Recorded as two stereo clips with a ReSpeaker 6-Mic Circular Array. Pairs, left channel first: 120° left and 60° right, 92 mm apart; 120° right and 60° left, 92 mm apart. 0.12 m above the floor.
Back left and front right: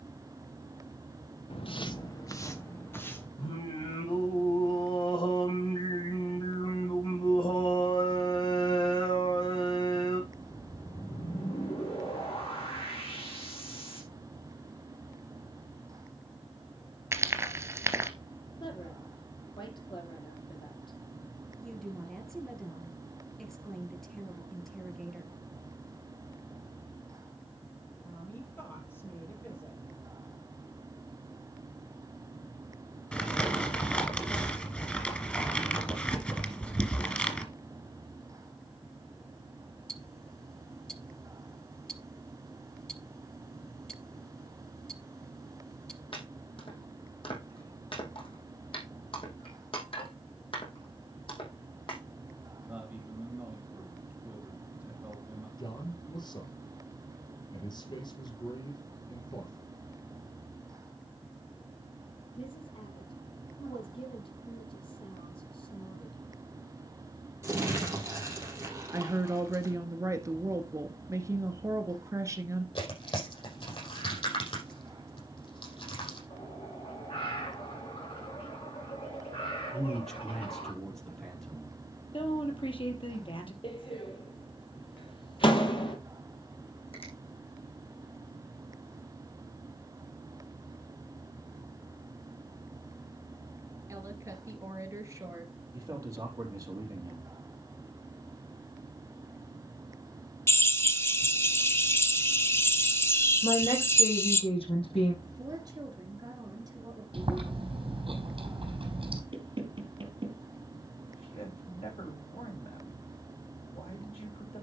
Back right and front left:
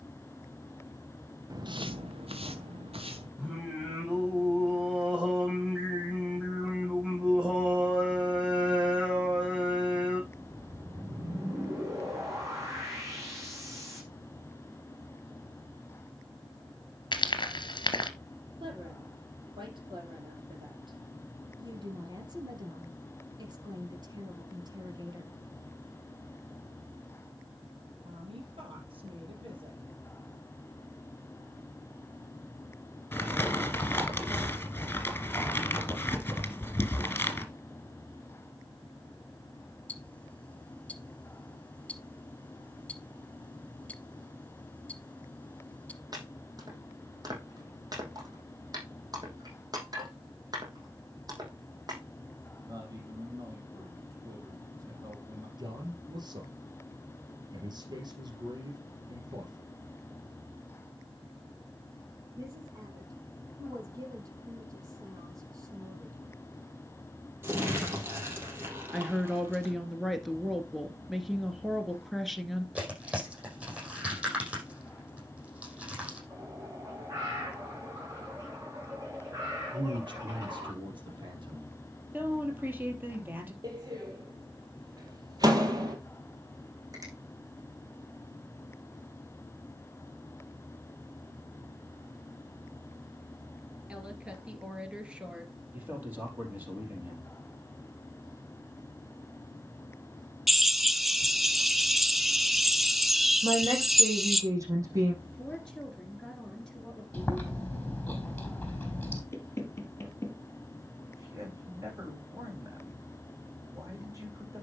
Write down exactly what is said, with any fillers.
Quite clever enough for that. You do not answer, madame, exclaimed the terrible interrogator. Tommy Fox made a visit. John was sullen, and his face was grave and thoughtful. Missus Abbott, who was given to primitive sounds, snorted. I heard already on the right the whirlpool, making a horrible crashing un- Only each glanced towards the phantom. Don't appreciate the advantage. It too. Ella cut the orator short. He felt his awkwardness leaving him. My next day's engagement being... Four children got on to what was... She had never worn them. Why did you put them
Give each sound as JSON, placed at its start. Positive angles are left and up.
{"t": 1.5, "sound": "footsteps", "azimuth_deg": 110, "distance_m": 0.9}
{"t": 3.4, "sound": "singing", "azimuth_deg": 140, "distance_m": 6.0}
{"t": 10.3, "sound": "a whoosh", "azimuth_deg": 115, "distance_m": 6.0}
{"t": 17.1, "sound": "frying", "azimuth_deg": -115, "distance_m": 1.2}
{"t": 18.6, "sound": "a woman speaking", "azimuth_deg": 90, "distance_m": 4.5}
{"t": 21.6, "sound": "a woman speaking", "azimuth_deg": 35, "distance_m": 2.5}
{"t": 28.0, "sound": "a woman speaking", "azimuth_deg": 55, "distance_m": 3.5}
{"t": 33.1, "sound": "crumpling", "azimuth_deg": -170, "distance_m": 2.0}
{"t": 39.9, "sound": "ticking", "azimuth_deg": -165, "distance_m": 1.3}
{"t": 46.1, "sound": "chopping", "azimuth_deg": 105, "distance_m": 4.0}
{"t": 52.6, "sound": "a man speaking", "azimuth_deg": 15, "distance_m": 5.0}
{"t": 55.6, "sound": "a man speaking", "azimuth_deg": 90, "distance_m": 3.0}
{"t": 62.4, "sound": "a woman speaking", "azimuth_deg": 110, "distance_m": 3.5}
{"t": 67.4, "sound": "crumpling", "azimuth_deg": 0, "distance_m": 3.0}
{"t": 68.9, "sound": "a woman speaking", "azimuth_deg": -30, "distance_m": 1.5}
{"t": 72.8, "sound": "tearing paper", "azimuth_deg": 140, "distance_m": 5.5}
{"t": 76.3, "sound": "a bird", "azimuth_deg": 120, "distance_m": 5.0}
{"t": 79.7, "sound": "a man speaking", "azimuth_deg": 35, "distance_m": 3.0}
{"t": 82.1, "sound": "a woman speaking", "azimuth_deg": 130, "distance_m": 3.0}
{"t": 83.6, "sound": "a door slam", "azimuth_deg": 105, "distance_m": 2.5}
{"t": 86.9, "sound": "a finger snap", "azimuth_deg": 110, "distance_m": 6.0}
{"t": 93.9, "sound": "a woman speaking", "azimuth_deg": -15, "distance_m": 2.0}
{"t": 95.7, "sound": "a man speaking", "azimuth_deg": -10, "distance_m": 4.0}
{"t": 100.5, "sound": "a drill", "azimuth_deg": 145, "distance_m": 0.7}
{"t": 103.4, "sound": "a woman speaking", "azimuth_deg": 115, "distance_m": 5.5}
{"t": 105.2, "sound": "a woman speaking", "azimuth_deg": -40, "distance_m": 1.7}
{"t": 107.1, "sound": "chewing", "azimuth_deg": -45, "distance_m": 4.0}
{"t": 109.3, "sound": "knocking", "azimuth_deg": -60, "distance_m": 2.5}
{"t": 111.0, "sound": "a man speaking", "azimuth_deg": 115, "distance_m": 7.5}